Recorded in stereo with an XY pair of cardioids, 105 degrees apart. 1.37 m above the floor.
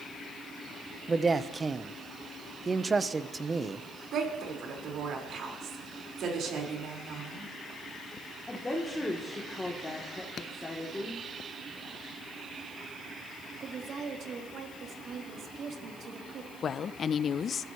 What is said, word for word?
The death king. He entrusted to me. Great favorite of the royal palace, said the shaggy man. Adventures, she called that excitedly. The desire to appoint this kind of spearsman to the court. Well, any news?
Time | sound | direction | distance
1.1 | a man speaking | 30° right | 0.9 m
4.1 | a woman speaking | 65° right | 5 m
8.5 | a woman speaking | 15° left | 3 m
13.6 | a woman speaking | 60° right | 3 m
16.6 | a woman speaking | 50° left | 0.6 m